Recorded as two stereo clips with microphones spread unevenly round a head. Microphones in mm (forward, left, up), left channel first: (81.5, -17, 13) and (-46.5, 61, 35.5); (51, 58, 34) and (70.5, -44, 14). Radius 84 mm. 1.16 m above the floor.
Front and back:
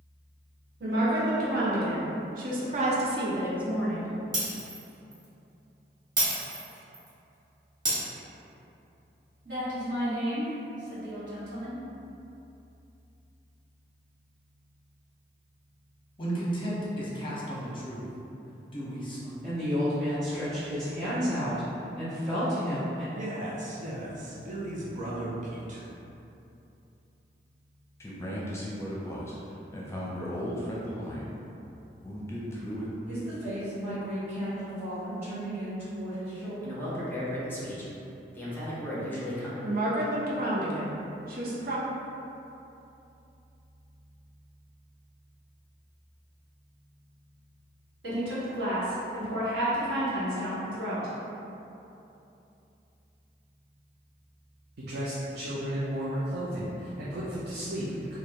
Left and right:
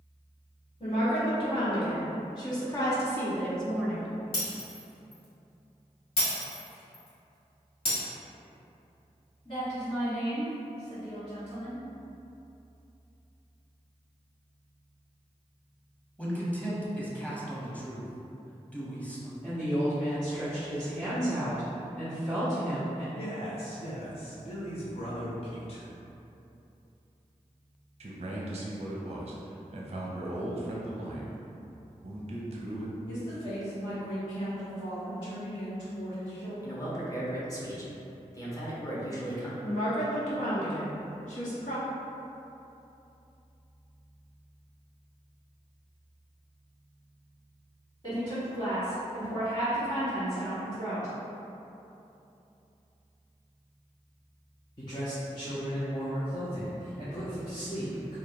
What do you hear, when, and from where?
0.8 s a woman speaking: 150° left, 1.8 m; by 4.1 s 45° right, 0.6 m
4.3 s breaking glass: 95° left, 1.7 m
9.4 s a woman speaking: 160° left, 1.6 m
16.2 s a man speaking: 20° left, 1.2 m
19.4 s a woman speaking: 175° right, 1.5 m
23.1 s a man speaking: 120° left, 1.0 m
28.0 s a man speaking: 105° right, 0.7 m
33.0 s a woman speaking: 70° left, 1.3 m
36.6 s a man speaking: 45° left, 1.3 m
39.6 s a woman speaking: 120° left, 1.0 m
48.0 s a woman speaking: 165° left, 1.8 m
54.8 s a man speaking: 160° left, 0.6 m